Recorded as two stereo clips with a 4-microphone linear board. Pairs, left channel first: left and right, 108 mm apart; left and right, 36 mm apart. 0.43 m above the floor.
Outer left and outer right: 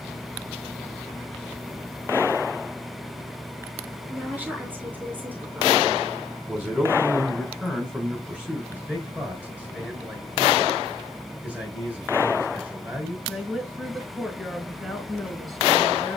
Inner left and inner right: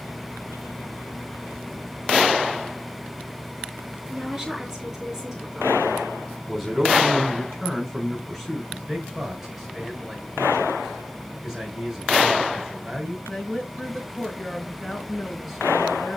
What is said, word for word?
Now I shall ask you to listen to the following. Was it open when you returned from your pursuit of big thoughts and stayed late? His ideas of natural value. They went through the courtyard without notice.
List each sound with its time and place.
4.1 s a woman speaking: 15° right (ahead or behind), 5.5 m
6.5 s a man speaking: 10° right (ahead or behind), 4 m
8.7 s a man speaking: 15° right (ahead or behind), 6 m
13.3 s a woman speaking: centre (ahead or behind), 4.5 m